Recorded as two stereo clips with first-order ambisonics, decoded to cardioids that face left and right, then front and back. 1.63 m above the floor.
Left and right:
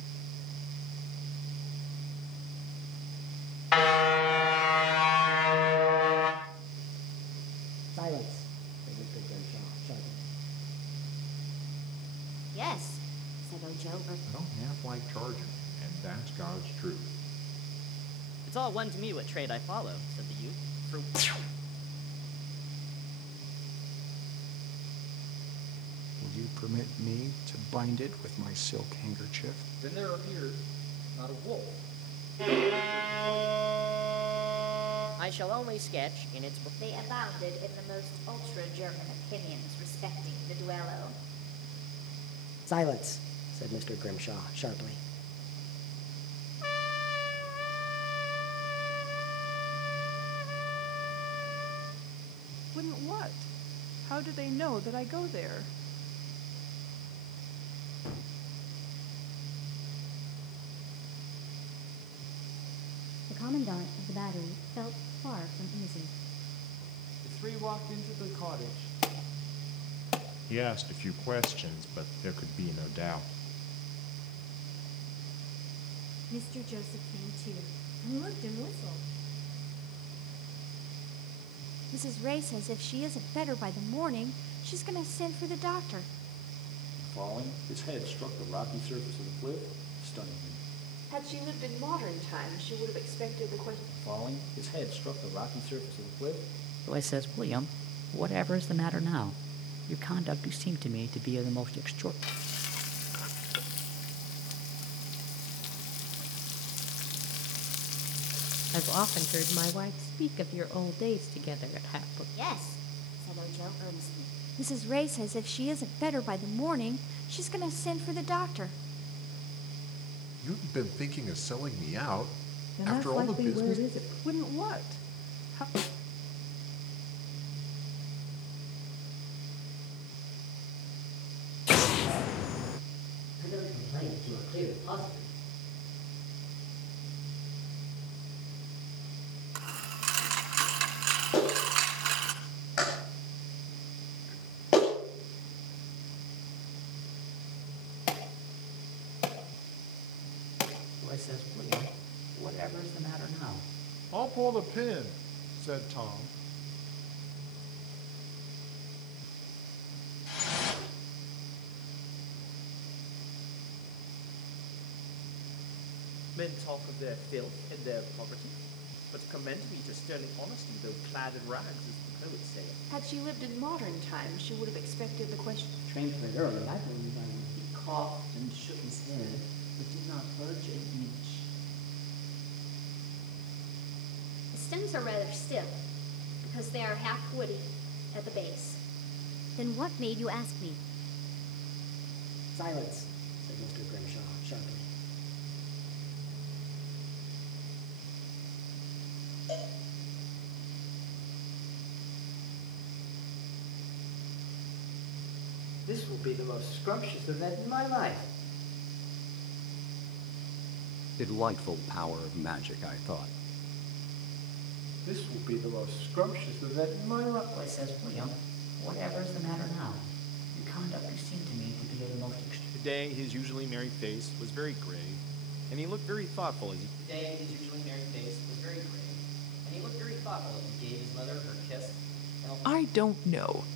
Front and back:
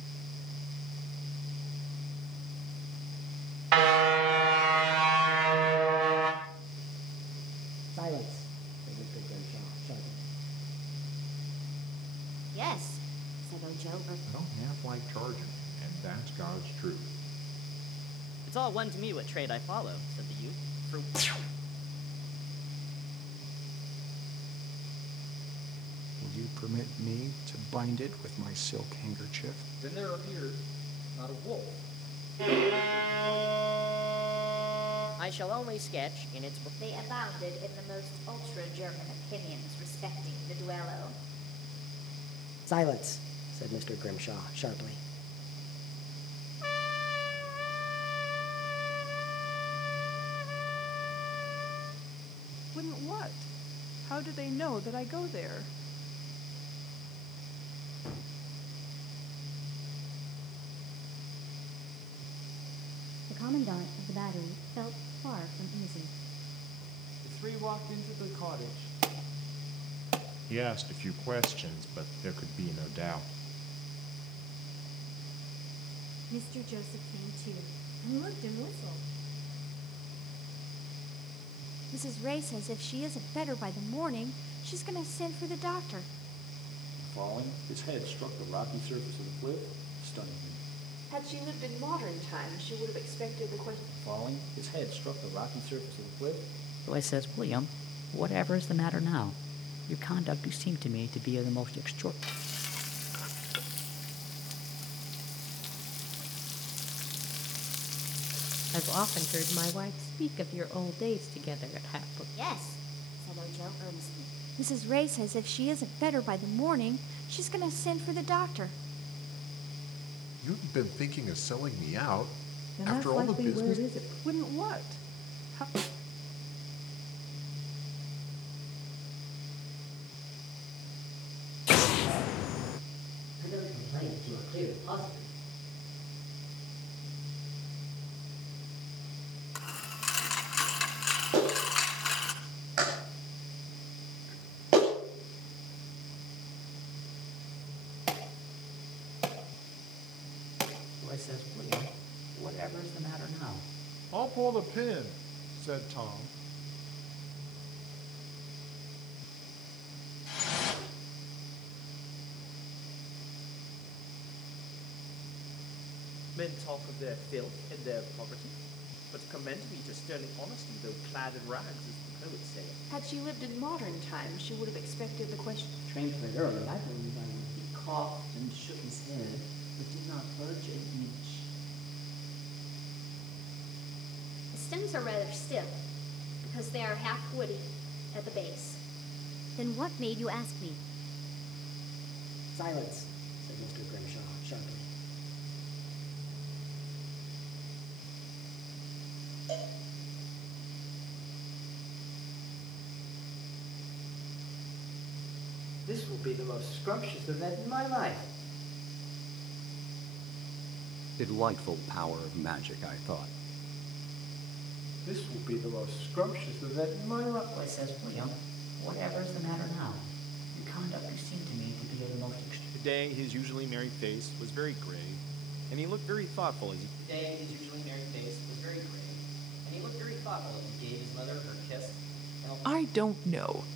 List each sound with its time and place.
3.7 s a car horn: 150° left, 2.5 m; by 6.3 s 125° left, 4 m
7.9 s a man speaking: 130° right, 1.9 m
12.6 s a woman speaking: 150° left, 1.6 m
14.3 s a man speaking: 170° right, 1.5 m
18.5 s a man speaking: 35° left, 0.7 m
21.1 s a gunshot: 75° left, 1.8 m
26.2 s a man speaking: 125° right, 1.0 m
29.8 s a man speaking: 75° right, 3.5 m
32.4 s a violin: 155° right, 6.5 m
35.2 s a man speaking: 65° right, 0.8 m
36.8 s a woman speaking: 110° right, 4.5 m
42.7 s a man speaking: 35° left, 1.2 m
46.6 s a trumpet: 60° left, 1.1 m
52.8 s a woman speaking: 65° right, 0.7 m
58.0 s a gunshot: 65° left, 0.8 m
63.3 s a woman speaking: 155° left, 0.9 m
67.2 s a man speaking: 155° right, 1.9 m
69.0 s an alarm: 150° left, 1.0 m
70.5 s a man speaking: 120° left, 1.0 m
76.3 s a woman speaking: 175° right, 2 m
81.9 s a woman speaking: 85° right, 0.8 m
87.0 s a man speaking: 175° left, 3.5 m
91.1 s a woman speaking: 135° right, 6 m
93.9 s a man speaking: 150° left, 2.5 m
96.9 s a man speaking: 40° right, 0.6 m
102.2 s frying: 75° left, 1.2 m
108.7 s a woman speaking: 75° left, 0.7 m
112.4 s a woman speaking: 65° left, 2 m
114.6 s a woman speaking: 175° left, 0.7 m
120.4 s a man speaking: 5° left, 1.3 m
122.8 s a woman speaking: 70° left, 2 m
124.2 s a woman speaking: 140° left, 0.8 m
125.8 s a snare drum: 115° left, 0.9 m
131.7 s an explosion: 40° left, 0.5 m
133.4 s a man speaking: 125° left, 9 m
139.6 s a dropped coin: 75° right, 3 m
141.3 s a clap: 145° left, 8.5 m
148.1 s an alarm: 115° left, 2.5 m
151.0 s a man speaking: 130° right, 4 m
154.1 s a man speaking: 135° right, 1.1 m
160.3 s dripping: 55° left, 4.5 m
166.4 s a man speaking: 65° left, 1.7 m
172.9 s a woman speaking: 65° right, 3 m
175.8 s a man speaking: 75° left, 3.5 m
177.6 s a woman speaking: 135° right, 4 m
184.5 s a woman speaking: 65° left, 4 m
189.6 s a woman speaking: 80° left, 0.5 m
192.6 s a man speaking: 35° left, 3.5 m
199.5 s a cowbell: 140° left, 7 m
205.9 s a man speaking: 100° left, 4.5 m
211.2 s a man speaking: 150° left, 0.8 m
215.1 s a man speaking: 85° right, 4 m
217.5 s a man speaking: 165° left, 8 m
222.7 s a man speaking: 175° right, 0.7 m
227.0 s a man speaking: 175° left, 9 m
232.7 s a woman speaking: 105° left, 0.6 m